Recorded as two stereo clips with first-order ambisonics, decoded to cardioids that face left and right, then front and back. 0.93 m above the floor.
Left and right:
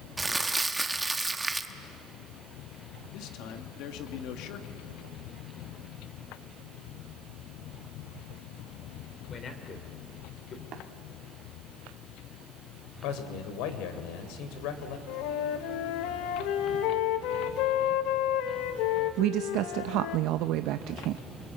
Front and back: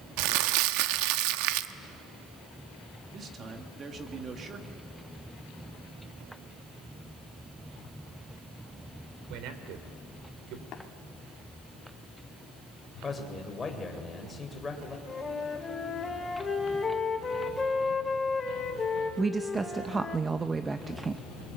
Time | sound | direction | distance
0.2 | crumpling | 175° right | 0.8 m
3.1 | a man speaking | 115° left | 2.0 m
9.3 | a man speaking | 155° left | 3 m
10.7 | tapping | 40° right | 2 m
13.0 | a man speaking | 75° left | 3 m
15.1 | a flute | 75° left | 1.7 m
19.2 | a woman speaking | 105° right | 0.6 m